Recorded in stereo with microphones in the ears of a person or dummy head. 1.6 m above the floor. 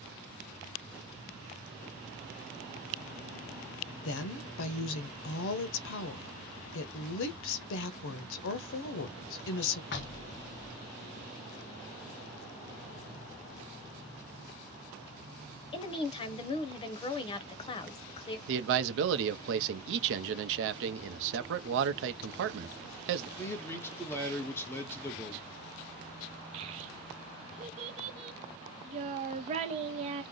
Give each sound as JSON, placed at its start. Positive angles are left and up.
{"t": 4.0, "sound": "a woman speaking", "side_deg": 75, "distance_m": 0.7}
{"t": 9.9, "sound": "knocking", "side_deg": 55, "distance_m": 0.9}
{"t": 15.7, "sound": "a woman speaking", "side_deg": 30, "distance_m": 0.6}
{"t": 18.5, "sound": "a man speaking", "side_deg": -70, "distance_m": 0.6}
{"t": 23.4, "sound": "a man speaking", "side_deg": 15, "distance_m": 0.8}
{"t": 26.5, "sound": "a child speaking", "side_deg": -35, "distance_m": 0.7}